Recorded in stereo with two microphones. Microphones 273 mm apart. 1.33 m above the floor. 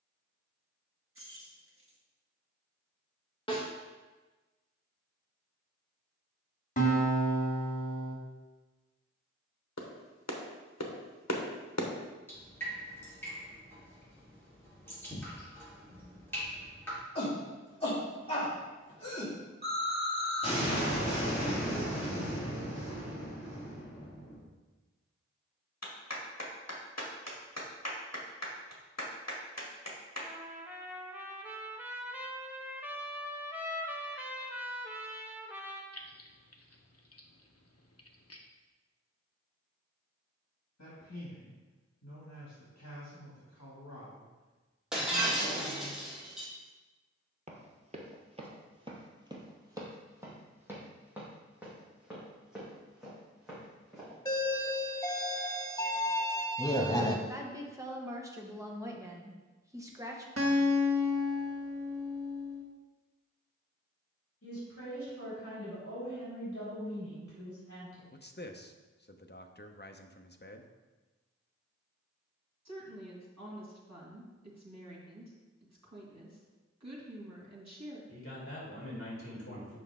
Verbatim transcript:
That painting, known as the Chasm of the Colorado, Ew, got it. That big fella marched your belong white man. He scratched. He is praised for a kind of O. Henry double meaning to his antics. What's this? Said the doctor, rising from his bed. Certainly it's honest fun, it's merriment, it's quaintness, good humor, and cheer. He got that one in nineteen twenty-four.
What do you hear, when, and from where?
1.1 s keys jangling: 50° right (ahead or behind), 1.3 m
3.5 s a snare drum: 20° left (ahead or behind), 1.6 m
6.8 s a guitar: 30° left (ahead or behind), 2 m
9.8 s a clap: 75° left (ahead or behind), 1.0 m
12.3 s dripping: 10° left (ahead or behind), 3.5 m
17.1 s a shout: 20° left (ahead or behind), 3.5 m
19.6 s an explosion: 25° left (ahead or behind), 3.5 m
25.8 s a clap: 65° left (ahead or behind), 1.4 m
30.2 s a trumpet: 5° right (ahead or behind), 0.8 m
35.9 s keys jangling: 60° left (ahead or behind), 0.7 m
40.8 s a man speaking: 70° left (ahead or behind), 1.9 m
44.9 s breaking glass: centre (ahead or behind), 2.5 m
47.5 s running footsteps: 25° right (ahead or behind), 1.4 m; by 54.1 s centre (ahead or behind), 4.5 m
54.2 s a doorbell: 15° left (ahead or behind), 0.8 m
57.3 s a woman speaking: 10° right (ahead or behind), 1.2 m
60.4 s a guitar: 55° right (ahead or behind), 1.2 m
64.4 s a woman speaking: 55° left (ahead or behind), 3.5 m
68.1 s a man speaking: 40° left (ahead or behind), 0.6 m
72.7 s a woman speaking: 70° right (ahead or behind), 2.5 m
78.1 s a man speaking: 50° left (ahead or behind), 2.5 m